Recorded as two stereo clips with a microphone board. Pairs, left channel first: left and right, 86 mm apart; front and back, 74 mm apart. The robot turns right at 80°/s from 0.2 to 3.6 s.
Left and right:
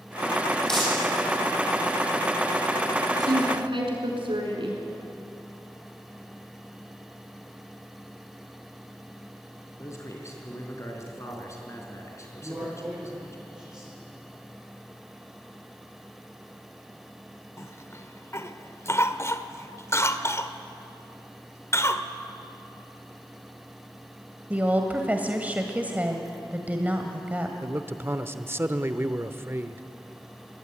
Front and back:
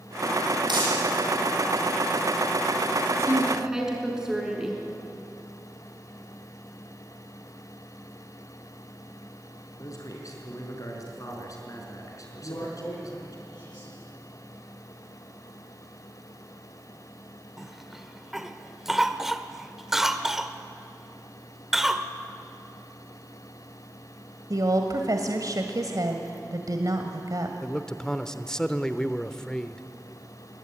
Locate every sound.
0.7 s crumpling: 175° left, 9 m; by 0.9 s 170° right, 9 m
3.1 s a woman speaking: 140° right, 5.5 m; by 4.8 s 100° right, 5.5 m
9.8 s a man speaking: 35° left, 4.5 m
12.4 s a man speaking: 10° right, 8.5 m
17.6 s a cough: 95° left, 1.3 m
24.5 s a woman speaking: 160° right, 1.6 m
27.6 s a man speaking: 70° right, 0.9 m